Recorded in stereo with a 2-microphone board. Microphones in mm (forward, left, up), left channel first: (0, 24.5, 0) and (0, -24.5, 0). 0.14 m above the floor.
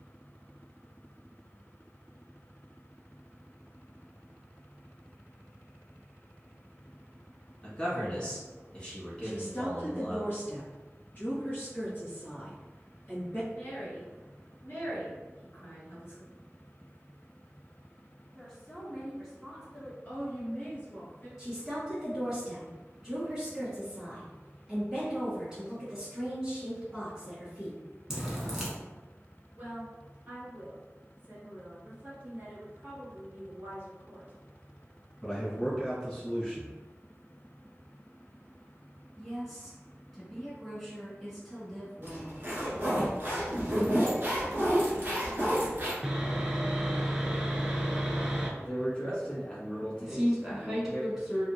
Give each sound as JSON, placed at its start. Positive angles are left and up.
{"t": 7.6, "sound": "a man speaking", "side_deg": 20, "distance_m": 1.1}
{"t": 9.2, "sound": "a woman speaking", "side_deg": 40, "distance_m": 1.6}
{"t": 13.5, "sound": "a woman speaking", "side_deg": 45, "distance_m": 1.7}
{"t": 18.4, "sound": "a woman speaking", "side_deg": 5, "distance_m": 1.1}
{"t": 20.1, "sound": "a woman speaking", "side_deg": 35, "distance_m": 1.5}
{"t": 21.4, "sound": "a woman speaking", "side_deg": -15, "distance_m": 1.4}
{"t": 28.1, "sound": "dripping", "side_deg": -10, "distance_m": 0.8}
{"t": 29.6, "sound": "a woman speaking", "side_deg": -35, "distance_m": 1.5}
{"t": 35.2, "sound": "a man speaking", "side_deg": 15, "distance_m": 1.7}
{"t": 39.2, "sound": "a woman speaking", "side_deg": 5, "distance_m": 1.4}
{"t": 42.0, "sound": "a zipper", "side_deg": -40, "distance_m": 1.1}
{"t": 46.0, "sound": "sawing", "side_deg": -15, "distance_m": 0.5}
{"t": 48.6, "sound": "a man speaking", "side_deg": 20, "distance_m": 1.2}
{"t": 50.0, "sound": "a woman speaking", "side_deg": -10, "distance_m": 1.1}